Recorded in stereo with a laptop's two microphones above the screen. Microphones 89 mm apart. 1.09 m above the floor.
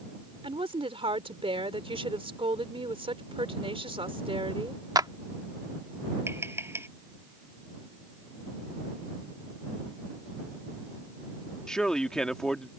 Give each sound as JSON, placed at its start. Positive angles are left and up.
{"t": 0.4, "sound": "a woman speaking", "side_deg": -80}
{"t": 5.0, "sound": "a clap", "side_deg": -45}
{"t": 6.3, "sound": "tapping", "side_deg": -25}
{"t": 11.7, "sound": "a man speaking", "side_deg": 5}